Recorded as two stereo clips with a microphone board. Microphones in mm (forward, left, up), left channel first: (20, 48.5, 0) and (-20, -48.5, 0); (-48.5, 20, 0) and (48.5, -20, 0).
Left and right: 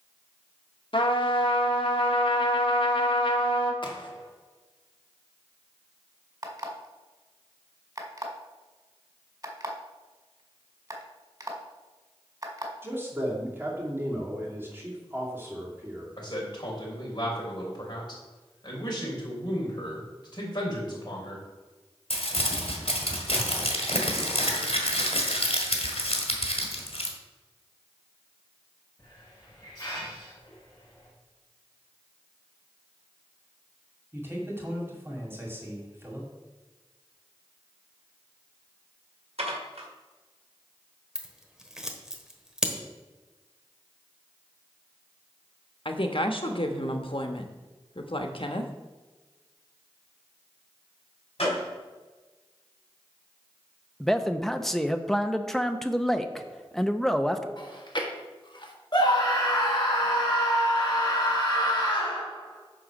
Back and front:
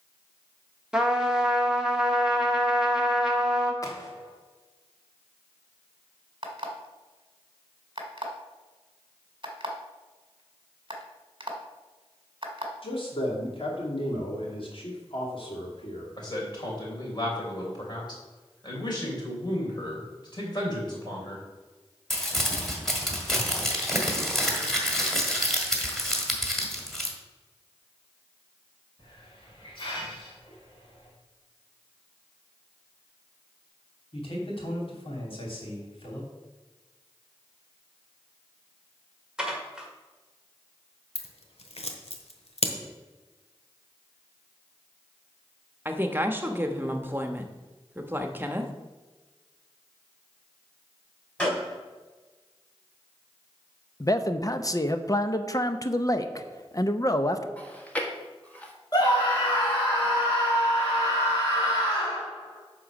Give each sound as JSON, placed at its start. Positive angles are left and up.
{"t": 0.9, "sound": "a trumpet", "azimuth_deg": 60, "distance_m": 1.0}
{"t": 3.8, "sound": "a crack", "azimuth_deg": 105, "distance_m": 1.3}
{"t": 6.4, "sound": "an alarm clock", "azimuth_deg": -60, "distance_m": 1.7}
{"t": 12.8, "sound": "a man speaking", "azimuth_deg": 180, "distance_m": 2.5}
{"t": 16.2, "sound": "a man speaking", "azimuth_deg": 115, "distance_m": 3.0}
{"t": 22.1, "sound": "crumpling", "azimuth_deg": 70, "distance_m": 1.7}
{"t": 29.0, "sound": "a hiss", "azimuth_deg": 120, "distance_m": 3.5}
{"t": 34.1, "sound": "a man speaking", "azimuth_deg": 180, "distance_m": 2.5}
{"t": 39.4, "sound": "dishes clattering", "azimuth_deg": -105, "distance_m": 1.7}
{"t": 41.1, "sound": "scissors", "azimuth_deg": 165, "distance_m": 1.2}
{"t": 45.9, "sound": "a woman speaking", "azimuth_deg": 45, "distance_m": 1.0}
{"t": 51.4, "sound": "a gunshot", "azimuth_deg": 85, "distance_m": 3.5}
{"t": 54.0, "sound": "a man speaking", "azimuth_deg": 150, "distance_m": 0.5}
{"t": 57.6, "sound": "chewing", "azimuth_deg": 85, "distance_m": 1.3}
{"t": 58.9, "sound": "a scream", "azimuth_deg": 110, "distance_m": 4.0}